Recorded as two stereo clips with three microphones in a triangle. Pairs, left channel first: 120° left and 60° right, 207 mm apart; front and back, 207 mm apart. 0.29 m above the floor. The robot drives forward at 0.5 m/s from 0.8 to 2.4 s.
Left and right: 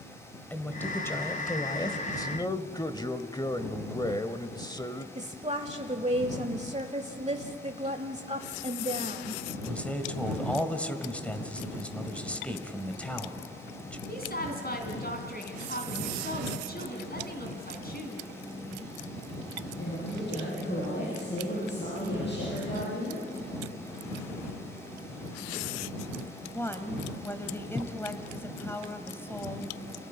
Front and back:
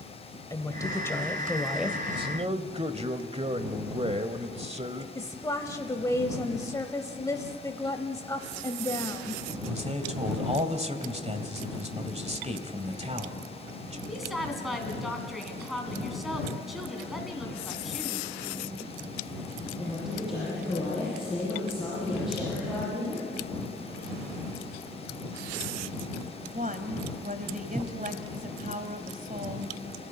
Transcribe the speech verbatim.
And what did the giant Goliath? It's no good you're going away when it's so... The splash of the waves on the surface lifts the gluttons up and down. Hosea told all the circumstances of his mother's escape from the tower. Be satisfied with doctoring and coddling yourselves and the children, and let me look at my shoes. And what did the giant Goliath say when he saw the young shepherd? One, whether the intellect is a power of the soul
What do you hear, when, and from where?
0.5 s a woman speaking: 50° left, 1.5 m; by 2.0 s 105° left, 1.4 m
2.1 s a man speaking: 165° left, 0.9 m; by 5.0 s 170° left, 1.0 m
5.2 s a woman speaking: 55° right, 1.0 m
9.7 s a man speaking: 160° right, 1.7 m
14.1 s a woman speaking: 90° left, 3 m
19.8 s a woman speaking: 90° left, 9.5 m
26.5 s a woman speaking: 165° right, 1.5 m